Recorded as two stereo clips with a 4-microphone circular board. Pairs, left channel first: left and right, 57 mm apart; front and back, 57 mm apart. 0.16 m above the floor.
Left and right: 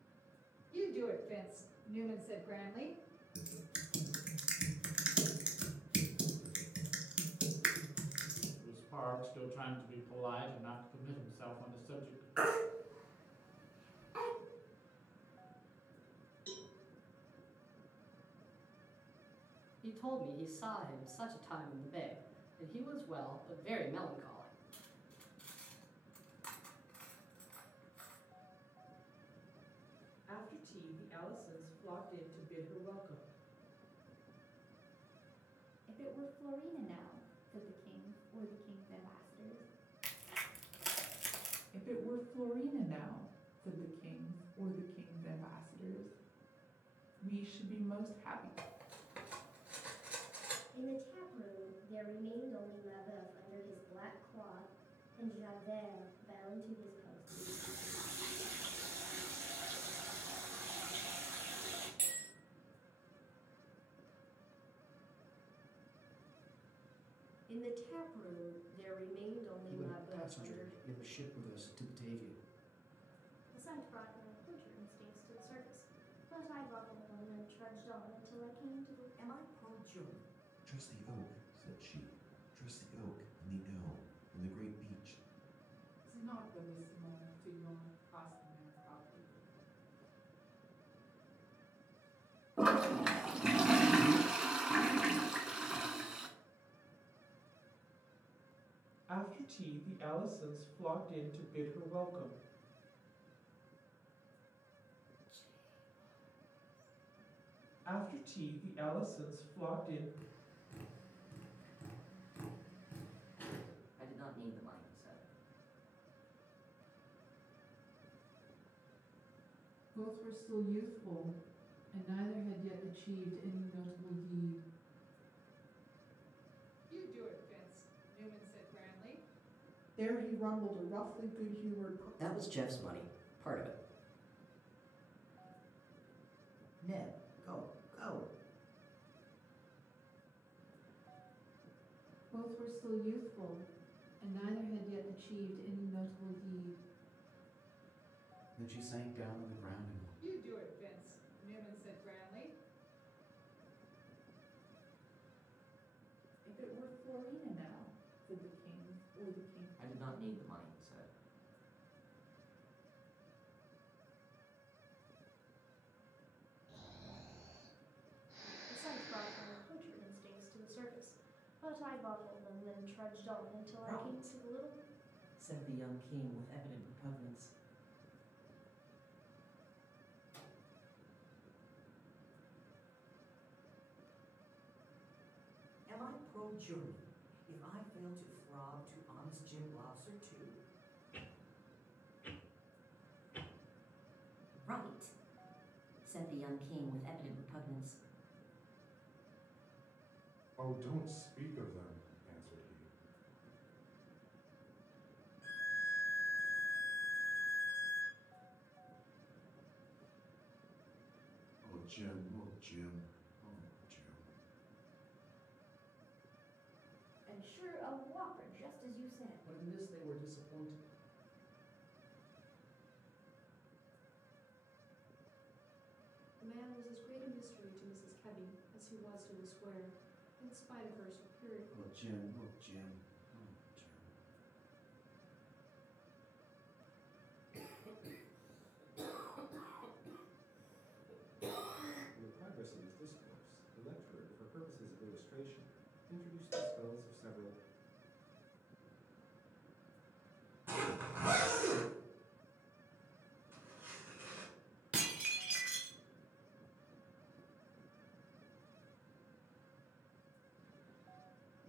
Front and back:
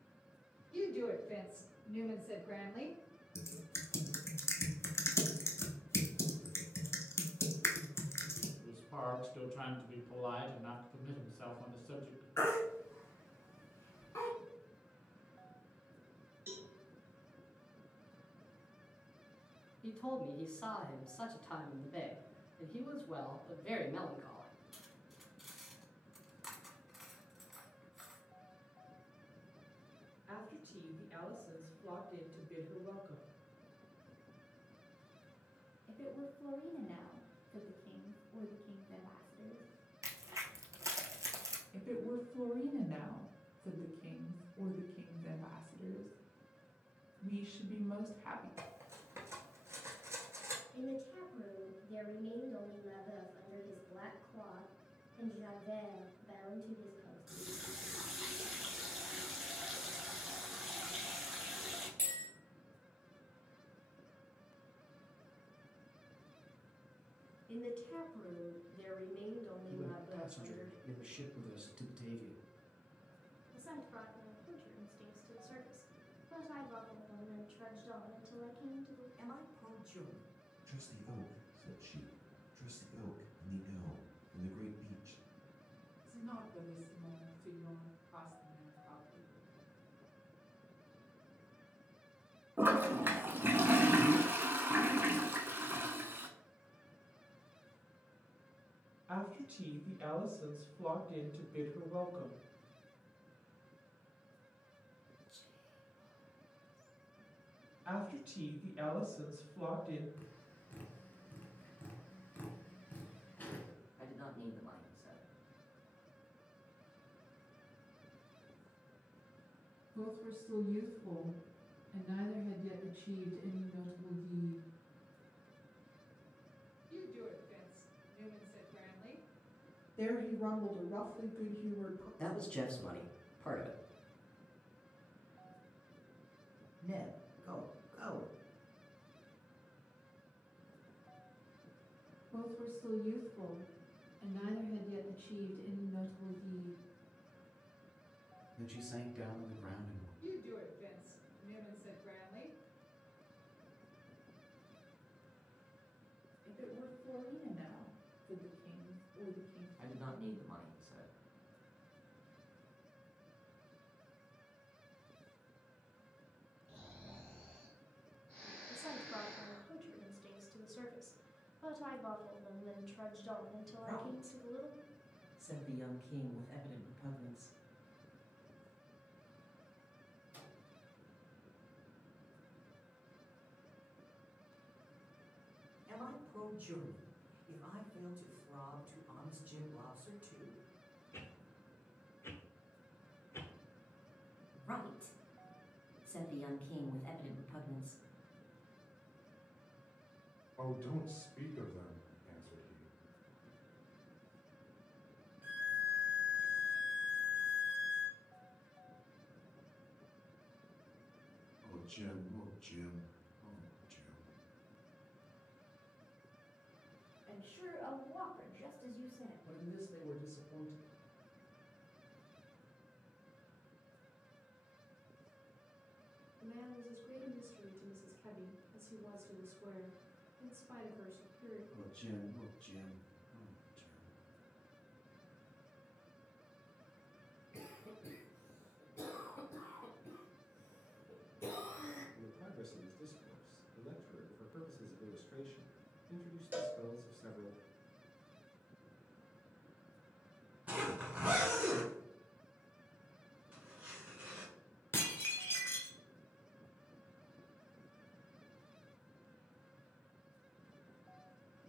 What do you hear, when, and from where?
0.7 s a woman speaking: 65° left, 1.5 m; by 3.0 s 70° right, 2.5 m
3.4 s typing on a keyboard: 20° right, 0.8 m
8.6 s a man speaking: 70° left, 1.2 m
12.4 s a baby crying: 20° right, 1.8 m
16.5 s a cowbell: 150° left, 1.8 m
19.8 s a man speaking: 40° left, 1.1 m
24.7 s cutlery clinking: 100° left, 0.9 m
30.3 s a woman speaking: 135° left, 1.5 m
35.9 s a woman speaking: 25° right, 1.1 m
40.0 s a crack: straight behind, 1.0 m
41.7 s a woman speaking: 120° right, 1.1 m
48.6 s cutlery clinking: 155° right, 1.3 m
50.7 s a woman speaking: 95° right, 1.9 m
57.3 s a running tap: 95° right, 1.4 m
62.0 s a bell: 40° right, 2.5 m
67.5 s a woman speaking: 5° left, 1.0 m
69.7 s a man speaking: 165° left, 1.0 m
73.5 s a woman speaking: 115° left, 1.7 m
79.2 s a man speaking: 110° left, 1.3 m
80.7 s a man speaking: 175° left, 2.5 m
86.0 s a woman speaking: 90° left, 1.2 m
92.6 s a toilet flushing: 160° right, 0.6 m
99.1 s a woman speaking: 145° right, 1.5 m
105.3 s whispering: 75° left, 1.1 m
107.8 s a woman speaking: 120° left, 1.3 m
110.2 s tapping: 45° left, 1.1 m
114.0 s a man speaking: 50° right, 2 m
120.0 s a woman speaking: 135° right, 2.0 m
126.9 s a woman speaking: 25° left, 1.2 m
130.0 s a woman speaking: 40° right, 2 m
132.2 s a man speaking: 25° left, 1.0 m
136.8 s a man speaking: 155° right, 1.1 m
142.3 s a woman speaking: 45° right, 1.6 m
148.6 s a man speaking: 95° left, 1.7 m
150.2 s a woman speaking: 35° left, 1.1 m
156.4 s a woman speaking: 115° right, 1.8 m
159.8 s a man speaking: 145° right, 1.0 m
166.7 s snoring: 70° right, 2.5 m
168.7 s a woman speaking: 85° right, 1.2 m
173.7 s a woman speaking: 90° right, 2.5 m
180.3 s a microwave: 135° left, 1.4 m
185.9 s a man speaking: 130° right, 1.9 m
191.1 s a whoosh: 35° left, 0.7 m
194.5 s a woman speaking: 35° right, 1.2 m
200.6 s a man speaking: 60° right, 2 m
205.4 s a violin: 125° left, 1.0 m
211.6 s a man speaking: 65° left, 1.1 m
217.3 s a woman speaking: 40° right, 2 m
219.4 s a man speaking: 30° right, 1.7 m
226.4 s a woman speaking: 175° right, 2 m
231.7 s a man speaking: 55° right, 1.3 m
237.5 s a cough: 35° right, 2.5 m
242.2 s a man speaking: 75° right, 1.7 m
246.5 s a cowbell: 130° left, 1.1 m
250.7 s a zipper: 120° right, 2 m
254.9 s dishes clattering: 25° right, 1.5 m